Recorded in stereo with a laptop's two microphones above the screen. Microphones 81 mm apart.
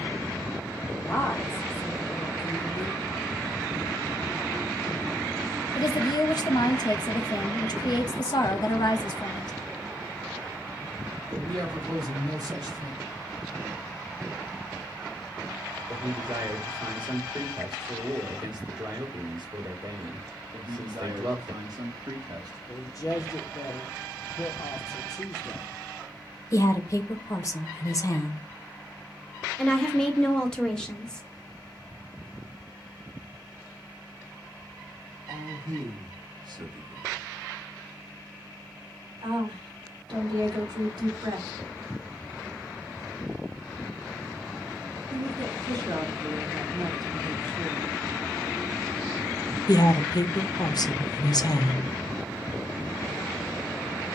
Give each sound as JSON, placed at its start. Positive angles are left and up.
{"t": 1.0, "sound": "a woman speaking", "side_deg": 30, "distance_m": 1.2}
{"t": 5.8, "sound": "a woman speaking", "side_deg": 60, "distance_m": 0.6}
{"t": 11.3, "sound": "a man speaking", "side_deg": -55, "distance_m": 2.0}
{"t": 15.9, "sound": "a man speaking", "side_deg": -70, "distance_m": 2.0}
{"t": 20.5, "sound": "a man speaking", "side_deg": -60, "distance_m": 0.9}
{"t": 22.7, "sound": "a man speaking", "side_deg": 45, "distance_m": 0.8}
{"t": 26.5, "sound": "a woman speaking", "side_deg": 40, "distance_m": 0.9}
{"t": 29.6, "sound": "a woman speaking", "side_deg": 10, "distance_m": 1.3}
{"t": 35.3, "sound": "a man speaking", "side_deg": -60, "distance_m": 1.6}
{"t": 39.2, "sound": "a woman speaking", "side_deg": -65, "distance_m": 1.7}
{"t": 45.1, "sound": "a woman speaking", "side_deg": -75, "distance_m": 2.0}
{"t": 49.7, "sound": "a woman speaking", "side_deg": 55, "distance_m": 0.5}